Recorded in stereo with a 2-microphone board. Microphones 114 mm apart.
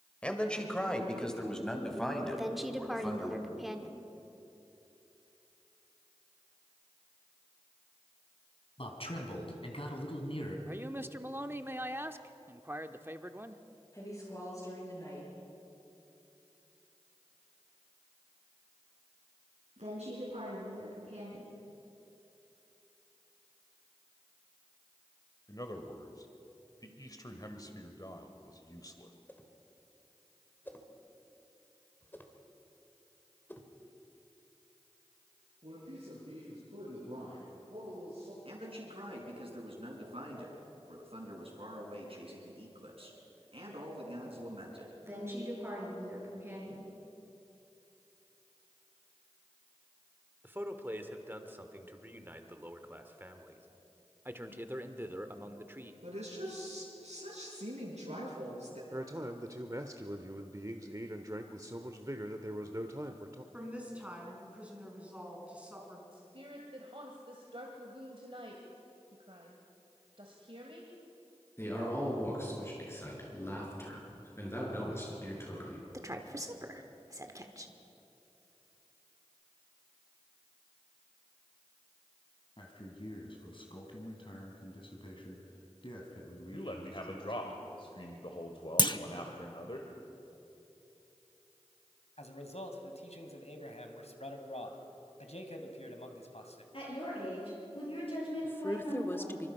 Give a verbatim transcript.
And then she cried because there was none to find him. Then she departed with her companion. Bob trembled and got a little nearer. Are you Mister Maloney, may I ask? Inquired the favored one. Heavy squalls during the night. Then she departed with her companion. In other words, the Eastern Hemisphere dial was useless. When a piece of beef is put in the brine, and then she cried because there was none to find him, for the thunder was far away chasing the eclipse, and all the guns lamented. Then she departed with her companion. The photoplays have done something to reunite the lower-class families. I turned hither and thither among the trees. But it's just such seeming trifles that... For a time, the two masculine human beings ate and drank with so much vigor that there was no time for talk. From this time, the prisoner resolved to suffer. Spirit that haunts this dark lagoon tonight, he cried. Dost hear me? They are all walks which excite laughter, and thou knowest, dear Token. The tribe for supper, said Ketch. After years of skulking retirement and dissipation, death had relieved. You let me have a drop, screamed the whole twelve, one after another. As a result, the teachings of Abraham were spread abroad, and Jacob appeared among his posterity. At your age, with your judgments... Reuther was to be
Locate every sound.
0.2 s a man speaking: 10° left (ahead or behind), 2 m; by 3.4 s 5° left (ahead or behind), 4.5 m
2.4 s a woman speaking: centre (ahead or behind), 1.4 m
8.8 s a man speaking: 55° left (ahead or behind), 3.5 m
10.7 s a man speaking: 20° right (ahead or behind), 0.8 m
13.9 s a woman speaking: 30° left (ahead or behind), 8.5 m
19.8 s a woman speaking: 75° right (ahead or behind), 5 m
25.5 s a man speaking: 35° left (ahead or behind), 1.7 m
29.3 s a whoosh: 15° left (ahead or behind), 2 m
35.6 s a man speaking: 65° right (ahead or behind), 8 m
38.5 s a man speaking: 55° right (ahead or behind), 5.5 m
45.0 s a woman speaking: 20° right (ahead or behind), 7 m
50.4 s a man speaking: 20° right (ahead or behind), 1.6 m
54.2 s a man speaking: 20° right (ahead or behind), 1.3 m
56.0 s a woman speaking: 80° right, 8 m
58.9 s a man speaking: 30° right (ahead or behind), 1.0 m
63.5 s a woman speaking: 10° right (ahead or behind), 5 m
66.1 s a woman speaking: 55° right (ahead or behind), 2 m
71.6 s a man speaking: 20° left (ahead or behind), 7 m
75.9 s a woman speaking: 30° right (ahead or behind), 1.4 m
82.6 s a man speaking: 50° left (ahead or behind), 3 m
86.5 s a man speaking: 55° left (ahead or behind), 1.8 m
88.8 s a clunk: 45° left (ahead or behind), 0.6 m
92.2 s a man speaking: 70° left (ahead or behind), 2.5 m
96.7 s a woman speaking: 55° left (ahead or behind), 8.5 m
98.4 s a woman speaking: 20° left (ahead or behind), 1.1 m